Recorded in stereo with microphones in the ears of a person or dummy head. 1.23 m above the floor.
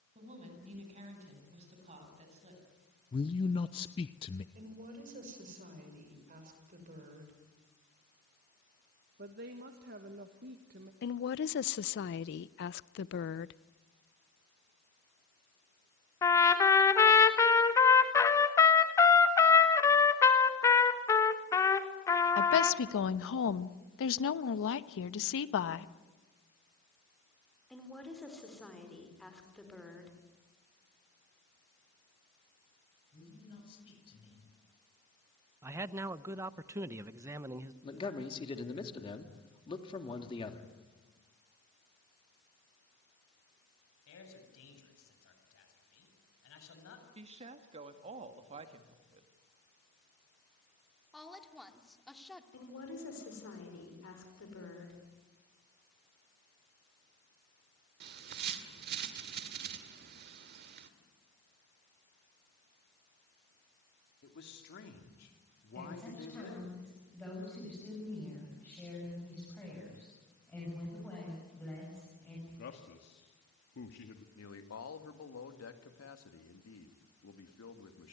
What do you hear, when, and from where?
0.1 s a woman speaking: 45° right (ahead or behind), 8.5 m
3.1 s a man speaking: 30° left (ahead or behind), 0.8 m
4.5 s a woman speaking: 55° right (ahead or behind), 6 m
9.2 s a woman speaking: 55° right (ahead or behind), 1.5 m
11.0 s a woman speaking: 60° left (ahead or behind), 0.7 m
16.2 s a trumpet: 15° left (ahead or behind), 1.5 m
22.4 s a woman speaking: 80° left, 1.1 m
27.7 s a woman speaking: centre (ahead or behind), 4.5 m
33.1 s a man speaking: 30° left (ahead or behind), 9.5 m
35.6 s a man speaking: 20° right (ahead or behind), 0.7 m
37.8 s a man speaking: 25° left (ahead or behind), 2.5 m
44.1 s a man speaking: 90° left, 7 m
47.1 s a woman speaking: 40° right (ahead or behind), 1.9 m
51.1 s a woman speaking: centre (ahead or behind), 3 m
52.5 s a woman speaking: 70° left (ahead or behind), 5 m
58.0 s a bird: 65° right (ahead or behind), 2 m
64.2 s a man speaking: 55° left (ahead or behind), 3.5 m
65.8 s a woman speaking: 5° left (ahead or behind), 6.5 m
72.5 s a man speaking: 50° left (ahead or behind), 1.8 m
74.3 s a man speaking: 75° left (ahead or behind), 2.5 m